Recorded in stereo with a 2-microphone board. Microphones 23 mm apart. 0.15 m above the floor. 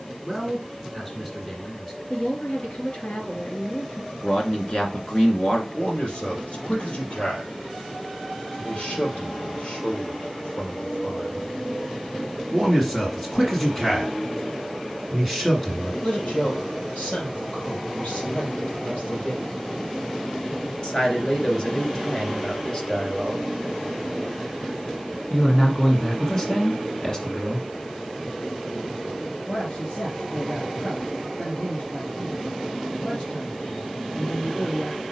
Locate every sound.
0.2 s a man speaking: 15° left (ahead or behind), 1.8 m
2.1 s a woman speaking: 60° left (ahead or behind), 1.8 m
4.1 s a man speaking: 50° left (ahead or behind), 1.6 m
5.7 s a man speaking: 55° left (ahead or behind), 4 m
12.5 s a man speaking: 20° left (ahead or behind), 1.6 m
16.0 s a woman speaking: 70° left (ahead or behind), 4.5 m
20.8 s a man speaking: 35° left (ahead or behind), 2.5 m
25.3 s a man speaking: 20° left (ahead or behind), 1.4 m
29.5 s a man speaking: 35° left (ahead or behind), 3.5 m